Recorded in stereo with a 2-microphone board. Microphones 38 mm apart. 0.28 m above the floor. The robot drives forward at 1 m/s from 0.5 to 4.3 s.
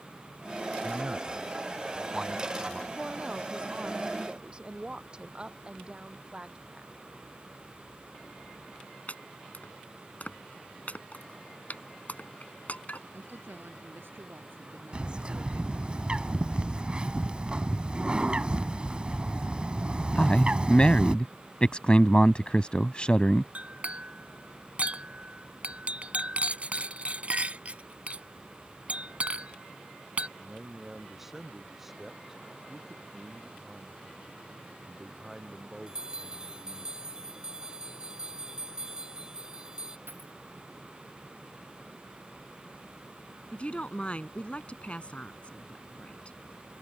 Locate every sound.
0.8 s a man speaking: 35° right (ahead or behind); by 2.8 s 20° right (ahead or behind)
2.9 s a woman speaking: 30° right (ahead or behind)
9.1 s chopping: 45° left (ahead or behind)
13.1 s a woman speaking: 75° right (ahead or behind)
14.9 s a bird: 30° right (ahead or behind)
20.1 s a man speaking: 30° left (ahead or behind)
23.6 s a clink: 40° right (ahead or behind)
30.4 s a man speaking: 10° right (ahead or behind)
35.9 s a bell: 20° right (ahead or behind)
40.1 s a dropped coin: 75° right (ahead or behind)
43.5 s a woman speaking: 35° left (ahead or behind)